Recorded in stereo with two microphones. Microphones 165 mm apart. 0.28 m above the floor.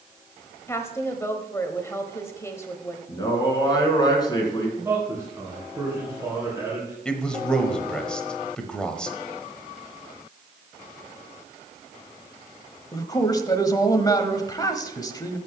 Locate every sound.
0.7 s a woman speaking: 15° left (ahead or behind), 1.1 m
3.1 s a man speaking: 25° left (ahead or behind), 3 m
4.8 s a man speaking: 20° right (ahead or behind), 2.5 m
7.0 s a man speaking: 5° left (ahead or behind), 1.2 m
12.9 s a man speaking: 25° left (ahead or behind), 1.1 m